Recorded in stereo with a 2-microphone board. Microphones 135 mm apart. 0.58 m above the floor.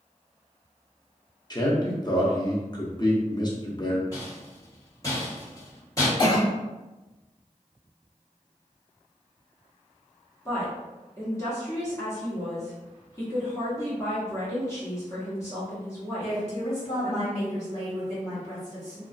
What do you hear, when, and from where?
1.5 s a man speaking: 30° left (ahead or behind), 0.6 m
4.1 s a rattle: 25° left (ahead or behind), 1.8 m
6.2 s a cough: 35° left (ahead or behind), 1.8 m
10.4 s a woman speaking: 20° left (ahead or behind), 1.1 m
16.2 s a woman speaking: 55° left (ahead or behind), 1.6 m